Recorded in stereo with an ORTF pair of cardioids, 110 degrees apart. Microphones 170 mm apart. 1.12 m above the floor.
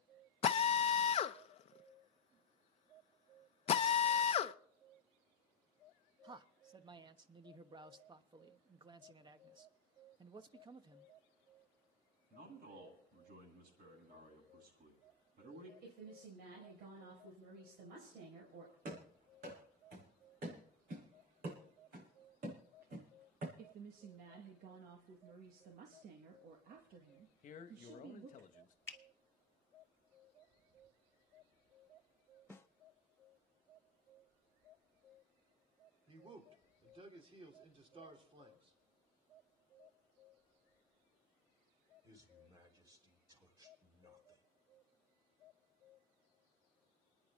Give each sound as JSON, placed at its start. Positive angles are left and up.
{"t": 0.4, "sound": "a drill", "azimuth_deg": 35, "distance_m": 0.7}
{"t": 6.2, "sound": "a man speaking", "azimuth_deg": -25, "distance_m": 1.1}
{"t": 12.3, "sound": "a man speaking", "azimuth_deg": -65, "distance_m": 9.5}
{"t": 15.8, "sound": "a woman speaking", "azimuth_deg": -65, "distance_m": 5.0}
{"t": 18.9, "sound": "running footsteps", "azimuth_deg": -55, "distance_m": 6.5}
{"t": 23.6, "sound": "a woman speaking", "azimuth_deg": -65, "distance_m": 1.7}
{"t": 27.4, "sound": "a man speaking", "azimuth_deg": 50, "distance_m": 1.4}
{"t": 28.9, "sound": "a finger snap", "azimuth_deg": 15, "distance_m": 2.0}
{"t": 32.5, "sound": "a snare drum", "azimuth_deg": 15, "distance_m": 0.8}
{"t": 36.1, "sound": "a man speaking", "azimuth_deg": -30, "distance_m": 3.0}
{"t": 42.0, "sound": "a man speaking", "azimuth_deg": -20, "distance_m": 4.0}